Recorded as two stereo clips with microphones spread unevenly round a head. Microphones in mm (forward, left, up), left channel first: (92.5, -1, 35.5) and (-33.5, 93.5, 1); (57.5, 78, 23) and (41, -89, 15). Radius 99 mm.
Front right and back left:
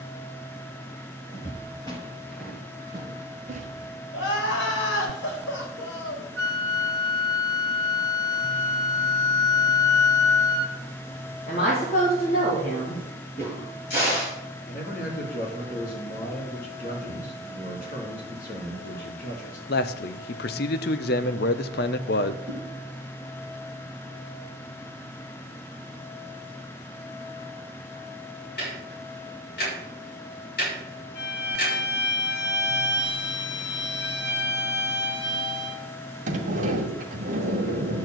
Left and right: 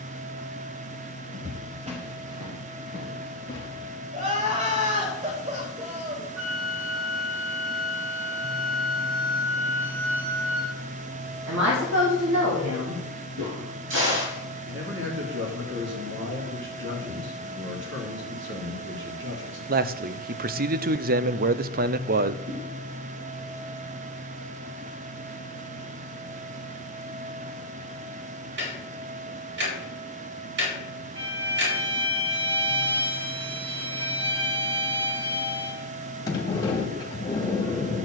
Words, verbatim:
Am I supposed to know him? Every act of judgment is a mind which judges, and your attorneys concerning which it judges. Lastly, he proceeded to examine where this planet was.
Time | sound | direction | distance
1.3 | footsteps | 70° right | 2 m
4.1 | crying | 50° right | 2.5 m
6.4 | a flute | 175° left | 1.9 m
11.5 | a woman speaking | 95° right | 2 m
13.4 | a crack | 95° right | 6.5 m
14.7 | a man speaking | 90° right | 2.5 m
19.7 | a man speaking | 60° right | 0.5 m
22.5 | a whoosh | 120° right | 2.5 m
28.6 | ticking | 85° right | 4 m
31.1 | a violin | 35° right | 1.9 m
36.3 | a sliding door | 135° left | 1.5 m